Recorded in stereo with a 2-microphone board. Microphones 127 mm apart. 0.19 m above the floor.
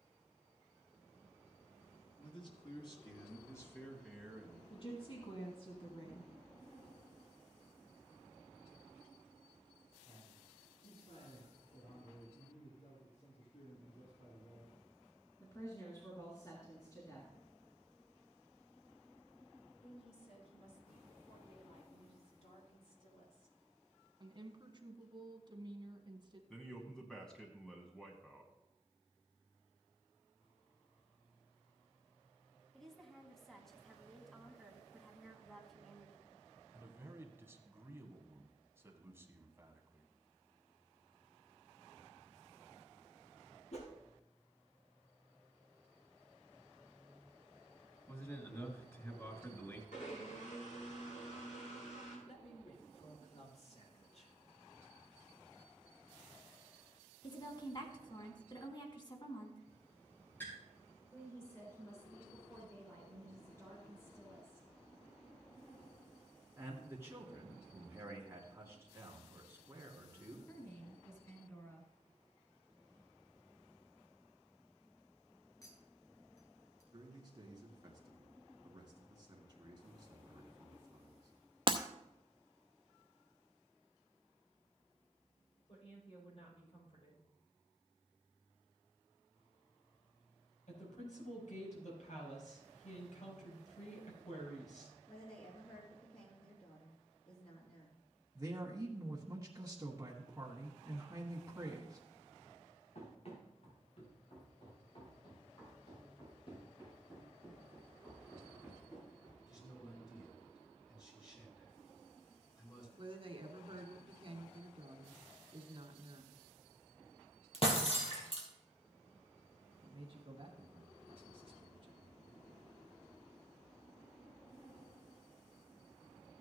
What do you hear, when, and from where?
2.2 s a man speaking: 45° left (ahead or behind), 3 m; by 4.6 s 20° right (ahead or behind), 1.4 m
4.7 s a woman speaking: 45° left (ahead or behind), 1.9 m
10.1 s a man speaking: 60° left (ahead or behind), 2.5 m
15.4 s a woman speaking: 25° left (ahead or behind), 2.5 m
19.8 s a woman speaking: 60° left (ahead or behind), 3 m
24.2 s a woman speaking: 35° right (ahead or behind), 1.3 m
26.5 s a man speaking: 5° left (ahead or behind), 1.1 m
32.7 s a woman speaking: centre (ahead or behind), 1.6 m
36.7 s a man speaking: 20° right (ahead or behind), 1.1 m
43.7 s a whoosh: 60° left (ahead or behind), 2.5 m
48.1 s a man speaking: 20° left (ahead or behind), 2.5 m
49.9 s a blender: 80° left, 4.5 m
52.3 s a man speaking: 60° left (ahead or behind), 2.5 m
57.2 s a woman speaking: 35° left (ahead or behind), 1.8 m
59.7 s a squeak: 15° left (ahead or behind), 3 m
61.1 s a woman speaking: 20° left (ahead or behind), 3.5 m
66.6 s a man speaking: 20° right (ahead or behind), 2.5 m
70.5 s a woman speaking: 30° left (ahead or behind), 3 m
75.6 s a clink: 25° left (ahead or behind), 2 m
76.9 s a man speaking: 35° right (ahead or behind), 2.5 m
81.7 s breaking glass: 40° right (ahead or behind), 0.8 m
85.7 s a woman speaking: 55° left (ahead or behind), 6 m
90.7 s a woman speaking: 70° left (ahead or behind), 6 m
95.1 s a woman speaking: 55° left (ahead or behind), 3 m
98.3 s a man speaking: 25° right (ahead or behind), 1.2 m
103.0 s running footsteps: 55° left (ahead or behind), 4 m; by 109.4 s 30° left (ahead or behind), 8 m
109.5 s a man speaking: 35° left (ahead or behind), 2 m
113.0 s a woman speaking: 45° right (ahead or behind), 1.5 m
117.5 s breaking glass: 50° left (ahead or behind), 2.5 m
119.8 s a man speaking: 40° right (ahead or behind), 1.4 m